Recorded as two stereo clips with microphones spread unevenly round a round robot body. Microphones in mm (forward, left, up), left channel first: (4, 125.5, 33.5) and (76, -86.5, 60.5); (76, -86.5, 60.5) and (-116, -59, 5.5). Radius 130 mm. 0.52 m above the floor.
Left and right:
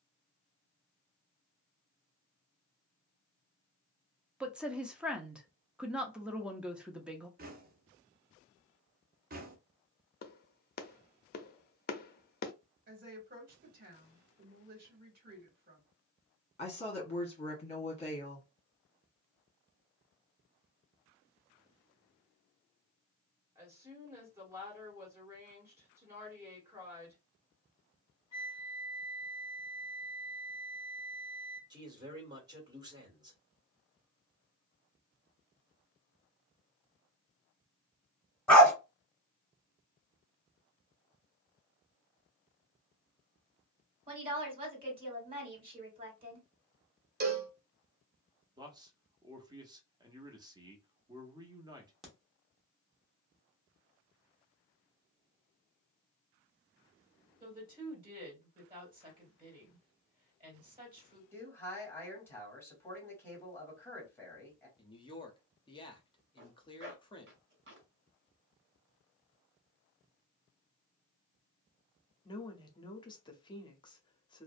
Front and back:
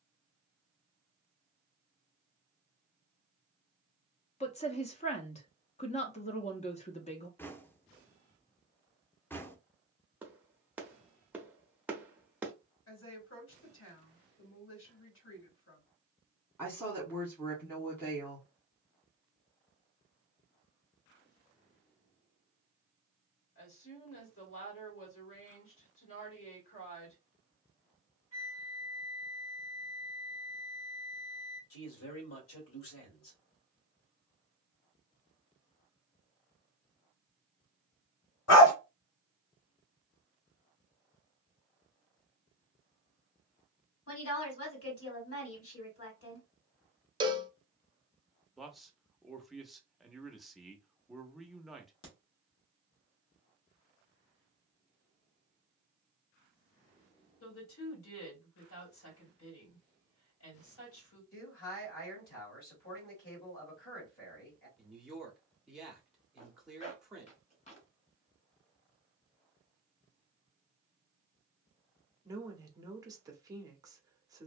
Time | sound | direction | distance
4.4 | a woman speaking | 25° left | 0.6 m
7.4 | knocking | 105° right | 0.6 m
10.2 | a clap | 110° left | 0.6 m
12.9 | a woman speaking | 25° right | 1.3 m
16.6 | a woman speaking | 90° left | 1.2 m
23.6 | a woman speaking | 10° left | 1.7 m
28.3 | a flute | 10° left | 1.6 m
31.7 | a man speaking | straight ahead | 1.6 m
38.5 | a dog barking | 20° left | 1.4 m
44.1 | a woman speaking | 5° right | 1.8 m
47.2 | a cowbell | 125° right | 0.6 m
48.6 | a man speaking | 135° right | 0.7 m
52.0 | a crack | 25° left | 1.2 m
57.4 | a woman speaking | straight ahead | 1.8 m
61.3 | a man speaking | 40° left | 1.9 m
64.8 | a man speaking | 120° left | 0.8 m
66.4 | a zipper | 70° right | 1.6 m
72.2 | a woman speaking | 150° left | 0.7 m